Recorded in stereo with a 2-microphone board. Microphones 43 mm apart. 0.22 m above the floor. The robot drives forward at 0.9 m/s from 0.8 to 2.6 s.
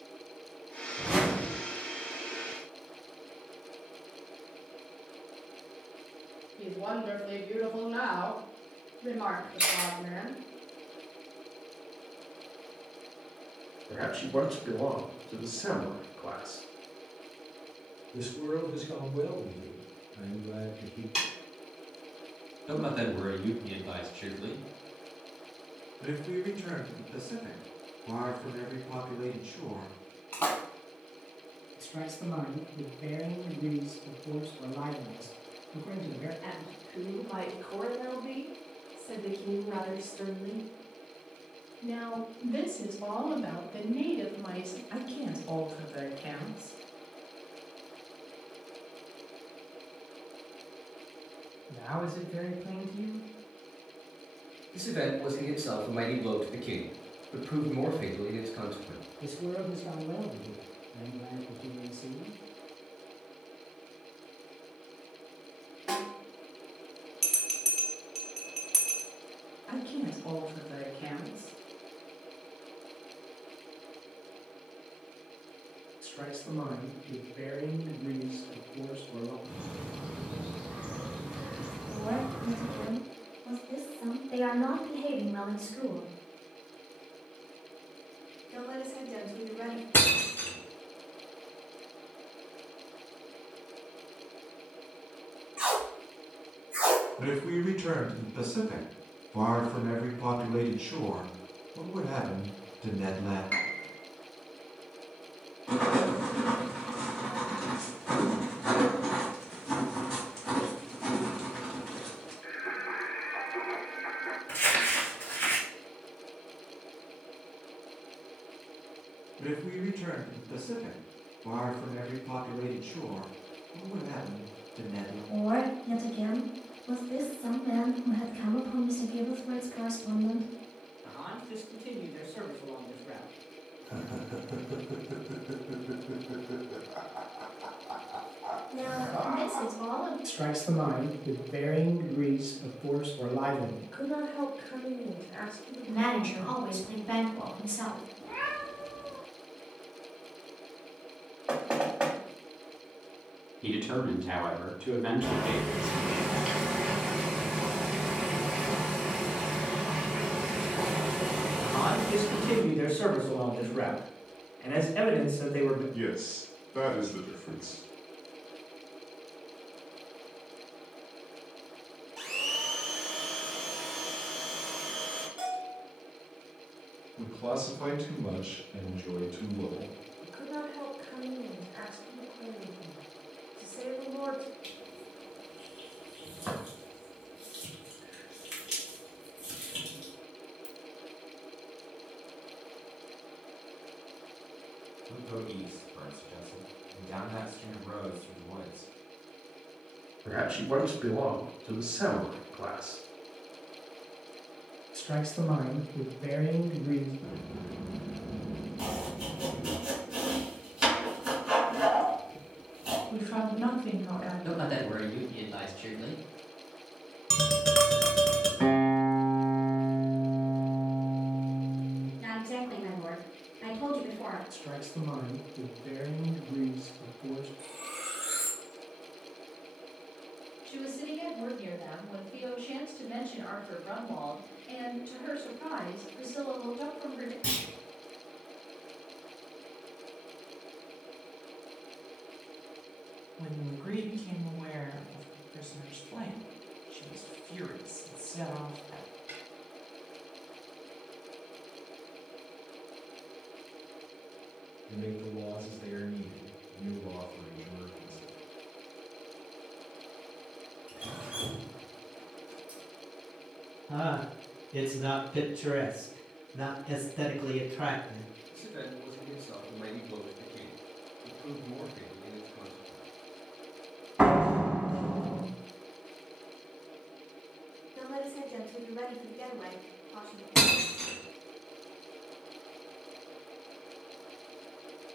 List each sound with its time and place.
1.0 s a whoosh: 5° left (ahead or behind), 2 m
6.6 s a woman speaking: 15° left (ahead or behind), 1.7 m
9.6 s a camera shutter: 30° right (ahead or behind), 1.5 m
13.9 s a man speaking: 5° left (ahead or behind), 1.3 m
18.1 s a man speaking: 10° right (ahead or behind), 1.3 m
21.1 s a snare drum: 5° left (ahead or behind), 2.0 m
22.7 s a man speaking: 20° right (ahead or behind), 1.0 m
26.0 s a man speaking: 20° right (ahead or behind), 1.4 m
30.3 s a splash: 60° left (ahead or behind), 0.8 m
31.8 s a man speaking: 5° left (ahead or behind), 1.4 m
36.4 s a woman speaking: 20° left (ahead or behind), 2.0 m
41.8 s a woman speaking: 25° left (ahead or behind), 1.1 m
44.9 s a woman speaking: 25° right (ahead or behind), 1.0 m
51.7 s a man speaking: 15° left (ahead or behind), 1.0 m
54.7 s a man speaking: 15° right (ahead or behind), 1.0 m
59.2 s a man speaking: 20° left (ahead or behind), 1.3 m
65.9 s a snare drum: centre (ahead or behind), 1.7 m
67.2 s a bell: centre (ahead or behind), 0.9 m
69.7 s a woman speaking: 45° left (ahead or behind), 1.8 m
76.0 s a man speaking: 30° left (ahead or behind), 1.7 m
79.4 s a bird: 25° right (ahead or behind), 1.7 m
81.9 s a woman speaking: 10° right (ahead or behind), 1.4 m
84.3 s a woman speaking: 15° left (ahead or behind), 1.0 m
88.5 s a woman speaking: 25° right (ahead or behind), 1.3 m
89.9 s breaking glass: 65° left (ahead or behind), 0.9 m
95.6 s tape being pulled: 25° right (ahead or behind), 1.0 m
97.2 s a man speaking: 10° right (ahead or behind), 1.7 m
103.5 s a piano: 40° left (ahead or behind), 1.1 m
105.7 s writing: 10° left (ahead or behind), 1.6 m
112.4 s singing: 50° left (ahead or behind), 1.3 m
114.5 s crumpling: 70° left (ahead or behind), 1.2 m
119.4 s a man speaking: 10° left (ahead or behind), 1.8 m
125.3 s a woman speaking: 15° left (ahead or behind), 1.4 m
131.0 s a man speaking: centre (ahead or behind), 1.9 m
133.8 s laughter: 35° right (ahead or behind), 1.2 m
138.7 s a woman speaking: 5° right (ahead or behind), 1.9 m
140.2 s a man speaking: 15° right (ahead or behind), 1.1 m
143.8 s a woman speaking: 25° left (ahead or behind), 1.0 m
145.9 s a woman speaking: 30° left (ahead or behind), 1.4 m
148.2 s a cat meowing: 60° left (ahead or behind), 1.5 m
151.5 s knocking: 25° right (ahead or behind), 0.8 m
153.6 s a man speaking: 20° right (ahead or behind), 1.6 m
155.2 s boiling: centre (ahead or behind), 1.9 m
161.6 s a man speaking: 40° left (ahead or behind), 1.3 m
165.9 s a man speaking: 15° left (ahead or behind), 1.9 m
172.2 s a blender: 5° left (ahead or behind), 0.6 m
175.4 s a bell: 20° right (ahead or behind), 1.4 m
177.2 s a man speaking: 15° right (ahead or behind), 1.7 m
180.2 s a woman speaking: 35° right (ahead or behind), 1.2 m
184.6 s crushing: 5° right (ahead or behind), 2.0 m
190.6 s a ringtone: 15° right (ahead or behind), 0.7 m
195.1 s a man speaking: 35° right (ahead or behind), 1.2 m
200.2 s a man speaking: 25° right (ahead or behind), 1.2 m
204.9 s a man speaking: 15° left (ahead or behind), 1.0 m
207.2 s a sliding door: 30° left (ahead or behind), 0.7 m
208.8 s chopping: 15° right (ahead or behind), 1.9 m
213.1 s a woman speaking: 35° left (ahead or behind), 1.2 m
214.4 s a man speaking: 20° left (ahead or behind), 1.2 m
217.3 s tapping: 10° left (ahead or behind), 0.5 m
218.6 s a guitar: 20° left (ahead or behind), 1.2 m
222.2 s a woman speaking: 30° left (ahead or behind), 1.8 m
224.5 s a man speaking: 10° right (ahead or behind), 1.1 m
227.6 s cutlery clinking: 10° right (ahead or behind), 0.8 m
230.7 s a woman speaking: 35° left (ahead or behind), 1.4 m
237.4 s a clunk: 35° left (ahead or behind), 1.6 m
243.4 s a woman speaking: 25° left (ahead or behind), 1.3 m
249.3 s a snare drum: 55° right (ahead or behind), 1.0 m
254.9 s a man speaking: 40° left (ahead or behind), 1.8 m
260.9 s dripping: 30° right (ahead or behind), 0.9 m
263.9 s a man speaking: 20° right (ahead or behind), 1.6 m
268.5 s a man speaking: 30° left (ahead or behind), 1.7 m
274.2 s a door slam: 25° right (ahead or behind), 0.9 m
277.9 s a woman speaking: 35° left (ahead or behind), 1.2 m
280.6 s breaking glass: 10° left (ahead or behind), 1.1 m